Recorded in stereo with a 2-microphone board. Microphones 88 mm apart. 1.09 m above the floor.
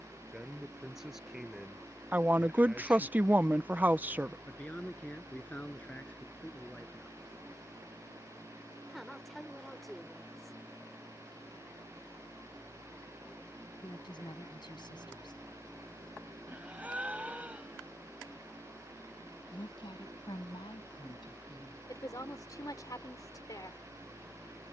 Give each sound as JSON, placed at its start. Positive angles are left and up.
{"t": 0.3, "sound": "a man speaking", "side_deg": -5}
{"t": 2.1, "sound": "a woman speaking", "side_deg": -20}
{"t": 4.5, "sound": "a man speaking", "side_deg": 15}
{"t": 8.9, "sound": "a woman speaking", "side_deg": 0}
{"t": 13.8, "sound": "a woman speaking", "side_deg": 55}
{"t": 16.5, "sound": "a gasp", "side_deg": -15}
{"t": 19.5, "sound": "a woman speaking", "side_deg": 65}
{"t": 21.9, "sound": "a woman speaking", "side_deg": 45}